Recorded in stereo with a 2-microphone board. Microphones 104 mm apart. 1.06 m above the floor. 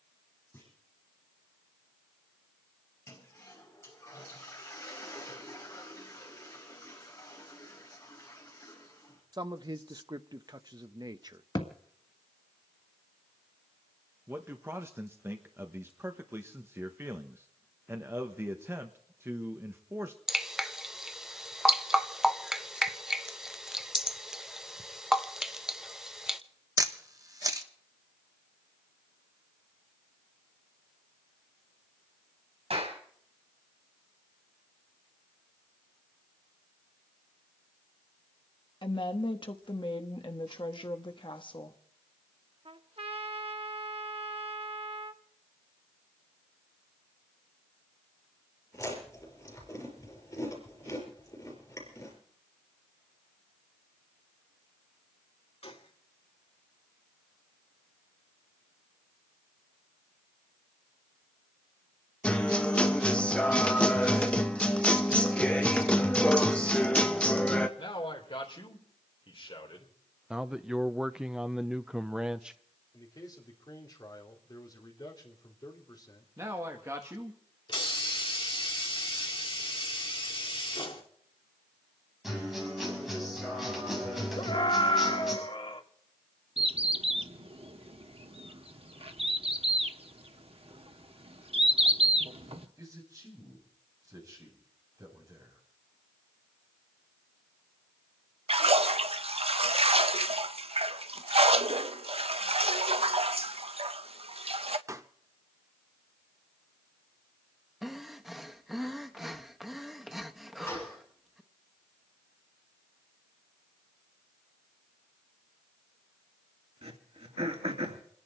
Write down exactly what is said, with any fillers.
Some of his descriptive touches of nature. What do Protestants think of these perfectly sincere feelings, and of the attempt to enforce And then they took the maiden and the treasure of the castle. You, he shouted. Now that you're working on the Newcomb Ranch. In the case of the Crane trial, there was a reduction from thirty percent. Now I've got you. Is it you, said she, that were there?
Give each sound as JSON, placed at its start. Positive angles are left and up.
{"t": 0.5, "sound": "a clunk", "side_deg": 25, "distance_m": 8.0}
{"t": 3.1, "sound": "a toilet flushing", "side_deg": 25, "distance_m": 5.0}
{"t": 9.3, "sound": "a man speaking", "side_deg": -45, "distance_m": 0.8}
{"t": 11.6, "sound": "a thud", "side_deg": 50, "distance_m": 1.5}
{"t": 14.3, "sound": "a man speaking", "side_deg": -25, "distance_m": 1.1}
{"t": 20.3, "sound": "dripping", "side_deg": -5, "distance_m": 0.9}
{"t": 26.8, "sound": "a camera shutter", "side_deg": -35, "distance_m": 1.3}
{"t": 32.7, "sound": "a clap", "side_deg": -75, "distance_m": 5.0}
{"t": 38.8, "sound": "a woman speaking", "side_deg": 55, "distance_m": 1.2}
{"t": 42.6, "sound": "a trumpet", "side_deg": -70, "distance_m": 1.2}
{"t": 48.7, "sound": "chewing", "side_deg": 30, "distance_m": 6.0}
{"t": 55.6, "sound": "a gunshot", "side_deg": 85, "distance_m": 2.5}
{"t": 62.2, "sound": "a guitar", "side_deg": 10, "distance_m": 1.4}
{"t": 67.8, "sound": "a man speaking", "side_deg": 55, "distance_m": 3.5}
{"t": 70.3, "sound": "a man speaking", "side_deg": -10, "distance_m": 0.6}
{"t": 72.9, "sound": "a man speaking", "side_deg": 40, "distance_m": 3.5}
{"t": 76.4, "sound": "a man speaking", "side_deg": -30, "distance_m": 1.8}
{"t": 77.7, "sound": "a hiss", "side_deg": 55, "distance_m": 2.5}
{"t": 82.2, "sound": "a guitar", "side_deg": -5, "distance_m": 7.0}
{"t": 84.4, "sound": "a scream", "side_deg": 60, "distance_m": 2.5}
{"t": 86.6, "sound": "a bird", "side_deg": -70, "distance_m": 1.1}
{"t": 92.8, "sound": "a man speaking", "side_deg": -35, "distance_m": 8.0}
{"t": 98.5, "sound": "a splash", "side_deg": -75, "distance_m": 0.5}
{"t": 104.9, "sound": "a pop", "side_deg": -30, "distance_m": 0.8}
{"t": 107.8, "sound": "breathing", "side_deg": 0, "distance_m": 0.8}
{"t": 110.7, "sound": "a gunshot", "side_deg": 20, "distance_m": 7.5}
{"t": 116.8, "sound": "throat clearing", "side_deg": -75, "distance_m": 2.5}